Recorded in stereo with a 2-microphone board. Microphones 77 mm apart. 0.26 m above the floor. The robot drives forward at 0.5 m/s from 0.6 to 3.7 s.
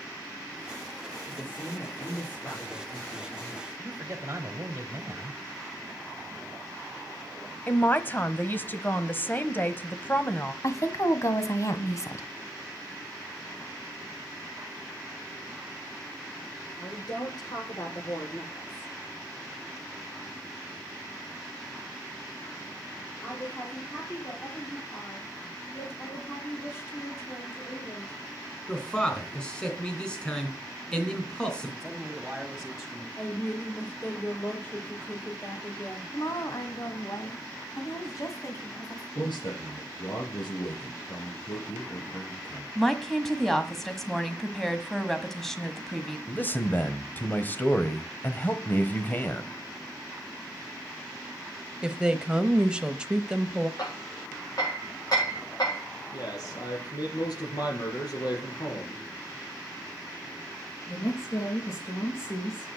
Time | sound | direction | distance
1.3 | a man speaking | 25° left (ahead or behind) | 7 m
3.8 | a man speaking | 35° right (ahead or behind) | 1.8 m
7.7 | a man speaking | 25° left (ahead or behind) | 1.1 m
10.6 | a woman speaking | 40° left (ahead or behind) | 1.3 m
16.8 | a woman speaking | 65° left (ahead or behind) | 9.5 m
23.2 | a woman speaking | 30° left (ahead or behind) | 5.5 m
28.7 | a man speaking | 10° left (ahead or behind) | 3.5 m
31.8 | a man speaking | 5° right (ahead or behind) | 1.7 m
33.2 | a woman speaking | 25° left (ahead or behind) | 6.5 m
36.1 | a woman speaking | 50° left (ahead or behind) | 1.7 m
39.1 | a man speaking | 70° left (ahead or behind) | 5 m
42.8 | a woman speaking | 5° left (ahead or behind) | 1.5 m
46.3 | a man speaking | 25° left (ahead or behind) | 1.0 m
51.8 | a woman speaking | 10° right (ahead or behind) | 1.0 m
53.8 | hammering | 55° left (ahead or behind) | 8 m
56.1 | a man speaking | 60° left (ahead or behind) | 6 m
60.9 | a woman speaking | 45° left (ahead or behind) | 8 m